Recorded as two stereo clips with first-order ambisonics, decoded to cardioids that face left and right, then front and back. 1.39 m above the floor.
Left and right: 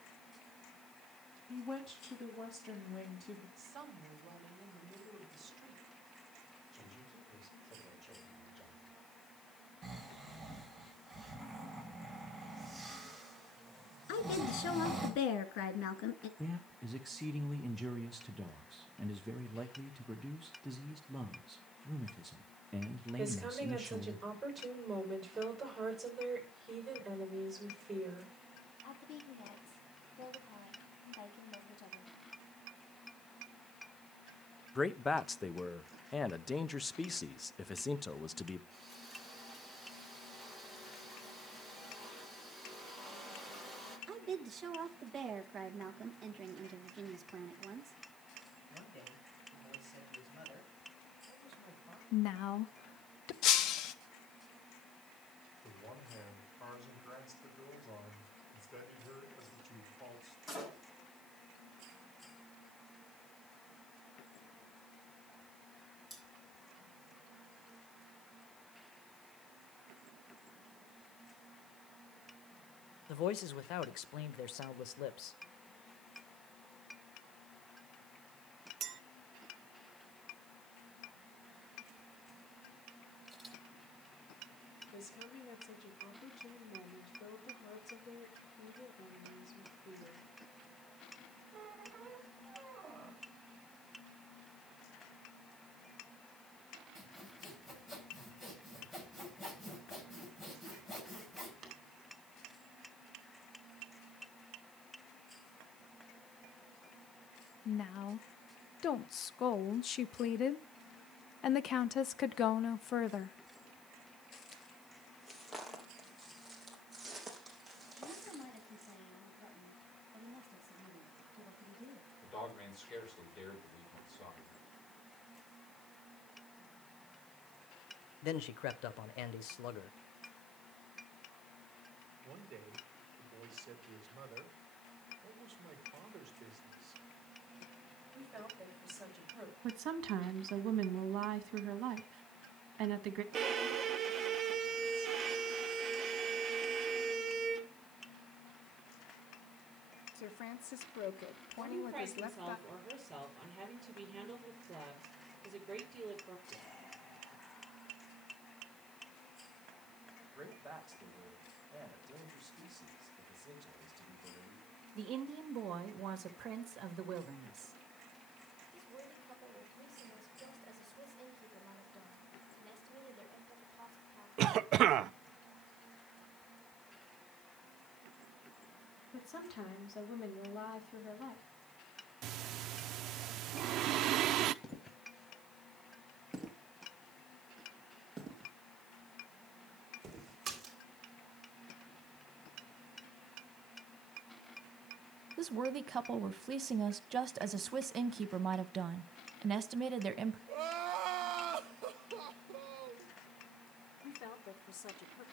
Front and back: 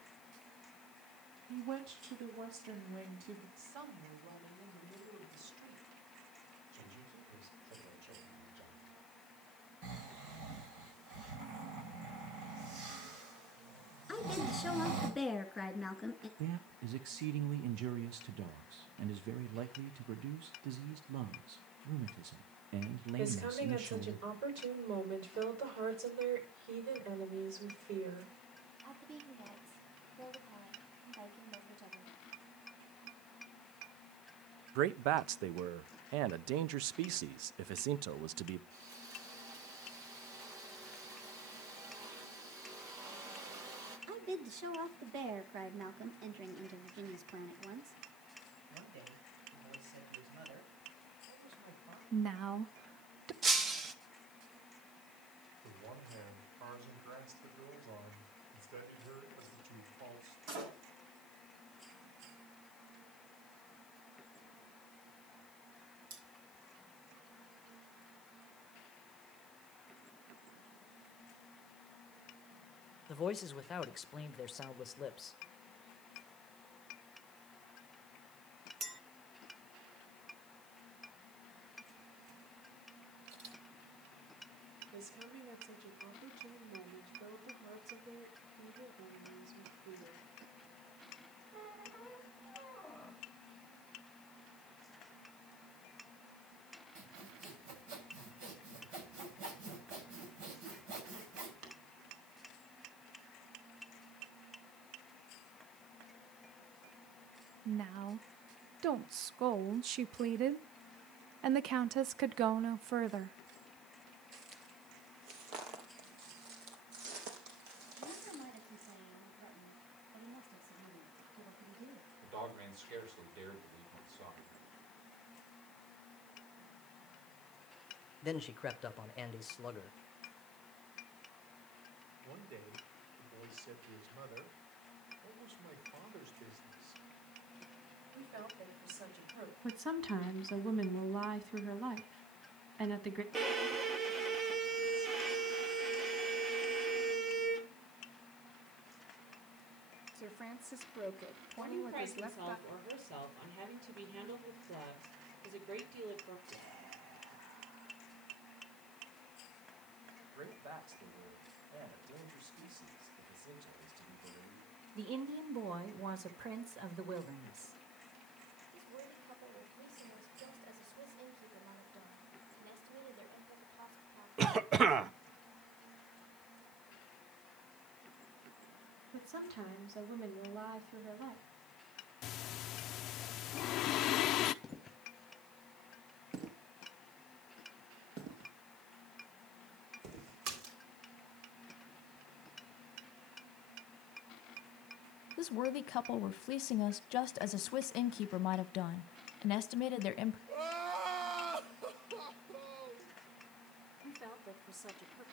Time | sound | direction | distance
1.5 | a woman speaking | 160° left | 3 m
3.6 | a woman speaking | 150° right | 3.5 m
6.7 | a man speaking | 170° right | 5.5 m
9.8 | snoring | 165° right | 7 m
14.1 | a woman speaking | 85° left | 2 m
16.4 | a man speaking | straight behind | 0.9 m
23.2 | a woman speaking | 165° right | 6 m
28.8 | a woman speaking | 130° left | 3 m
34.8 | a man speaking | 165° left | 0.5 m
38.7 | sawing | straight behind | 9.5 m
44.1 | a woman speaking | 155° right | 1.8 m
48.7 | a man speaking | 165° left | 7.5 m
52.1 | a woman speaking | 125° left | 1.0 m
53.4 | breaking glass | 115° left | 0.9 m
55.6 | a man speaking | 170° left | 5.5 m
60.5 | a door slam | 160° left | 9.5 m
66.1 | cutlery clinking | 175° left | 5.5 m
73.1 | a man speaking | 65° left | 0.8 m
78.8 | a clink | 130° right | 0.9 m
83.2 | a camera shutter | 170° right | 10 m
84.9 | a woman speaking | 150° left | 4 m
91.5 | a squeak | 95° right | 1.2 m
97.0 | sawing | 170° left | 7 m
101.6 | tapping | 150° right | 4.5 m
107.7 | a woman speaking | 145° left | 0.7 m
114.3 | footsteps | 140° left | 1.8 m
118.0 | a woman speaking | 175° left | 9 m
122.2 | a man speaking | 160° left | 5.5 m
128.2 | a man speaking | 70° left | 0.9 m
132.2 | a man speaking | 150° right | 2.5 m
138.1 | a woman speaking | 175° right | 5.5 m
139.6 | a woman speaking | 120° right | 2 m
143.3 | a violin | 125° right | 1.1 m
150.2 | a woman speaking | 105° left | 1.0 m
151.6 | a woman speaking | 155° right | 6 m
156.5 | whispering | 165° left | 1.9 m
160.3 | a man speaking | 175° left | 5 m
164.9 | a woman speaking | 140° right | 2.5 m
168.7 | a woman speaking | 175° right | 4.5 m
174.4 | a cough | 125° right | 0.7 m
179.1 | a woman speaking | 155° left | 3.5 m
182.2 | breathing | 45° right | 0.5 m
184.6 | footsteps | 45° left | 1.4 m
190.4 | a splash | 150° right | 3.5 m
195.4 | a woman speaking | 30° right | 0.9 m
200.5 | crying | 125° right | 1.1 m
204.0 | a woman speaking | 110° left | 1.9 m